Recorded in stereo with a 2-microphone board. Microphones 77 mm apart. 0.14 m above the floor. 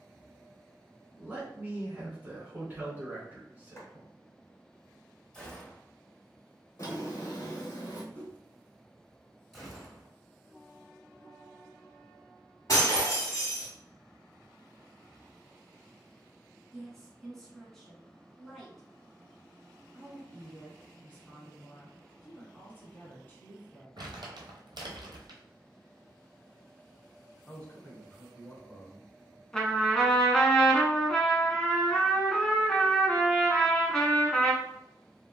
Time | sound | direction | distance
1.2 | a man speaking | 20° right (ahead or behind) | 1.4 m
3.8 | a clap | 35° left (ahead or behind) | 1.9 m
5.3 | a gunshot | 10° left (ahead or behind) | 1.7 m
6.8 | a drawer | 45° left (ahead or behind) | 1.1 m
8.1 | a whoosh | 15° left (ahead or behind) | 0.9 m
9.5 | a gunshot | 5° left (ahead or behind) | 0.9 m
12.7 | breaking glass | 40° left (ahead or behind) | 1.6 m
16.7 | a woman speaking | 5° left (ahead or behind) | 1.0 m
19.9 | a woman speaking | 25° left (ahead or behind) | 1.2 m
24.0 | crumpling | 75° right (ahead or behind) | 0.9 m
27.5 | a man speaking | 15° left (ahead or behind) | 1.3 m
29.5 | a trumpet | 10° left (ahead or behind) | 0.6 m